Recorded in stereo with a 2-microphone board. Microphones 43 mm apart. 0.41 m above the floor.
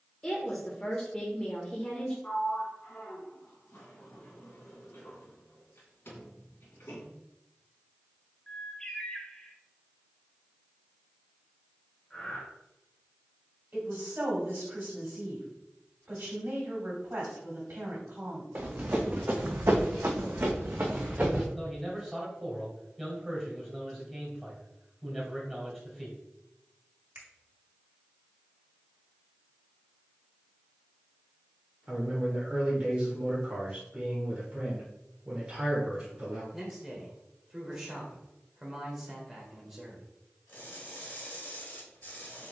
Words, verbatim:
It was the first big meal he had enjoyed. It was so this Christmas Eve, but she made her request with apparent calm. Though he never sought a quarrel, young Pershing was known as a game fighter who never acknowledged defeat. I remember in the early days of motor cars being with a friend when a tire burst with a loud... Next day, through her shopping, her mind sat back and observed.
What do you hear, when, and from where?
0.2 s a woman speaking: 20° left (ahead or behind), 1.0 m
2.2 s a sliding door: 70° left (ahead or behind), 1.8 m
8.5 s a bird: 20° left (ahead or behind), 0.7 m
12.1 s breathing: 30° left (ahead or behind), 1.5 m
13.7 s a woman speaking: 45° right (ahead or behind), 1.9 m
18.6 s running footsteps: 40° right (ahead or behind), 1.4 m; by 21.4 s 35° right (ahead or behind), 1.7 m
21.6 s a man speaking: 5° left (ahead or behind), 1.8 m
27.1 s a finger snap: 50° right (ahead or behind), 1.4 m
31.9 s a man speaking: 20° right (ahead or behind), 1.5 m
36.5 s a man speaking: 5° right (ahead or behind), 1.1 m
40.5 s crushing: 55° left (ahead or behind), 1.8 m